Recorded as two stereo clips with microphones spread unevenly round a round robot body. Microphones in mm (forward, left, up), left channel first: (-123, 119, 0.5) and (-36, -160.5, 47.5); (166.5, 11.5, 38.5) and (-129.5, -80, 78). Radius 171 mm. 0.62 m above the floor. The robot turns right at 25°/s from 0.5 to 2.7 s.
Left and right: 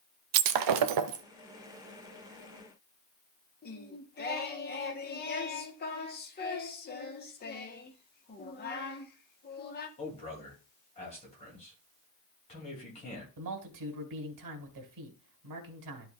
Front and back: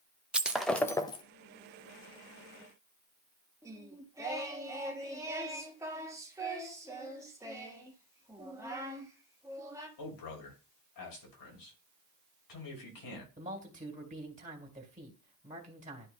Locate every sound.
0.3 s breaking glass: 80° right, 0.7 m; by 1.2 s 60° right, 0.7 m
3.6 s singing: 110° left, 1.3 m
10.0 s a man speaking: 35° left, 3 m
13.4 s a man speaking: 95° right, 2.5 m